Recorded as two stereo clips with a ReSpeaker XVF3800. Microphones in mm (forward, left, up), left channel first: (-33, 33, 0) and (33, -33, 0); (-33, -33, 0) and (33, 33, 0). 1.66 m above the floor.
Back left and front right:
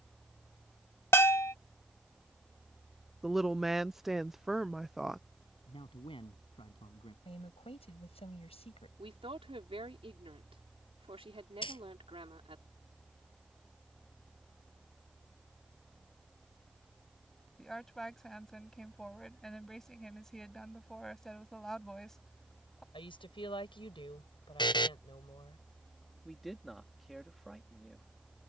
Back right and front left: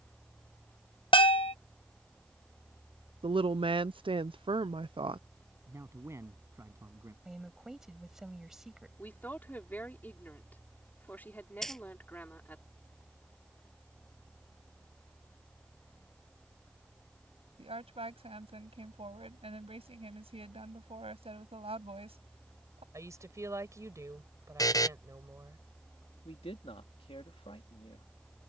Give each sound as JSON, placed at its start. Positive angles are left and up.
{"t": 1.1, "sound": "a bell", "azimuth_deg": -160}
{"t": 3.2, "sound": "a woman speaking", "azimuth_deg": 40}
{"t": 5.7, "sound": "a man speaking", "azimuth_deg": 105}
{"t": 7.2, "sound": "a woman speaking", "azimuth_deg": 130}
{"t": 9.0, "sound": "a woman speaking", "azimuth_deg": -65}
{"t": 11.6, "sound": "a dropped coin", "azimuth_deg": 140}
{"t": 17.6, "sound": "a woman speaking", "azimuth_deg": 50}
{"t": 22.9, "sound": "a woman speaking", "azimuth_deg": 105}
{"t": 24.6, "sound": "a buzzer", "azimuth_deg": 175}
{"t": 26.2, "sound": "a man speaking", "azimuth_deg": -135}